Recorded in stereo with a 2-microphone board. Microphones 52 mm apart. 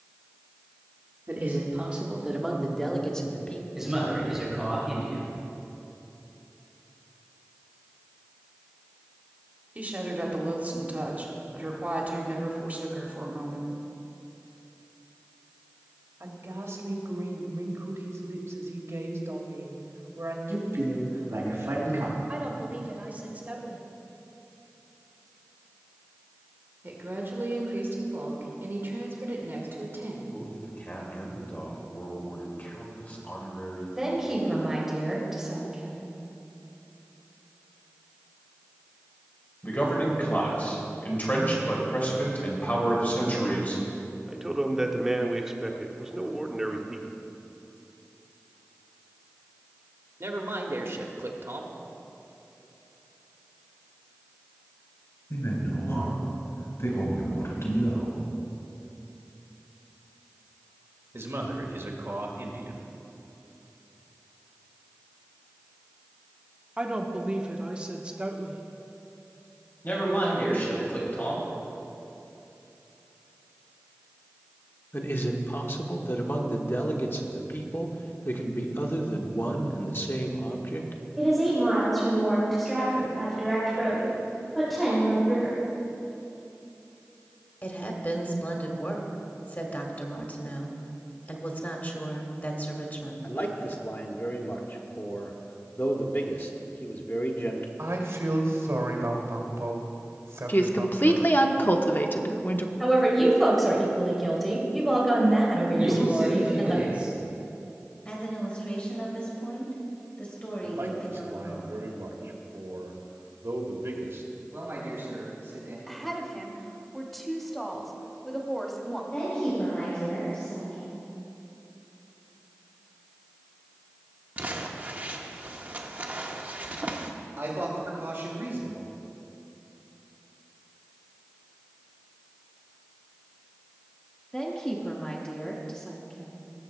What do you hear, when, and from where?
1.3 s a man speaking: 40° right (ahead or behind), 1.4 m; by 3.6 s 25° left (ahead or behind), 1.5 m
3.8 s a man speaking: 5° right (ahead or behind), 3 m
9.8 s a woman speaking: 35° right (ahead or behind), 1.6 m
16.2 s a woman speaking: 70° right (ahead or behind), 1.9 m
20.5 s a man speaking: 65° right (ahead or behind), 3 m
22.3 s a woman speaking: 30° right (ahead or behind), 1.8 m
26.8 s a woman speaking: 50° right (ahead or behind), 1.9 m
30.3 s a man speaking: 30° left (ahead or behind), 2 m
34.0 s a woman speaking: 10° right (ahead or behind), 3 m
39.6 s a man speaking: 35° left (ahead or behind), 2.5 m
44.3 s a man speaking: 10° right (ahead or behind), 0.9 m
50.2 s a man speaking: 65° right (ahead or behind), 1.3 m
55.3 s a man speaking: 65° left (ahead or behind), 3.5 m
61.1 s a man speaking: 65° right (ahead or behind), 1.7 m
66.8 s a woman speaking: 25° right (ahead or behind), 0.8 m
69.8 s a man speaking: 40° left (ahead or behind), 3.5 m
74.9 s a man speaking: 45° left (ahead or behind), 1.1 m
81.2 s a woman speaking: centre (ahead or behind), 2.5 m
87.6 s a woman speaking: 40° left (ahead or behind), 1.5 m
93.2 s a man speaking: 45° left (ahead or behind), 1.2 m
97.8 s a man speaking: 65° right (ahead or behind), 1.9 m
100.5 s a woman speaking: 40° left (ahead or behind), 0.8 m
102.8 s a woman speaking: centre (ahead or behind), 2 m
105.8 s a man speaking: 30° right (ahead or behind), 2.5 m
108.0 s a woman speaking: 25° left (ahead or behind), 3 m
110.6 s a man speaking: 65° right (ahead or behind), 1.8 m
114.5 s a man speaking: 50° right (ahead or behind), 3.5 m
115.9 s a woman speaking: 5° left (ahead or behind), 1.1 m
119.1 s a woman speaking: 30° left (ahead or behind), 3 m
124.4 s crumpling: 35° right (ahead or behind), 0.9 m
127.4 s a man speaking: 55° right (ahead or behind), 2.5 m
134.3 s a woman speaking: 15° left (ahead or behind), 1.0 m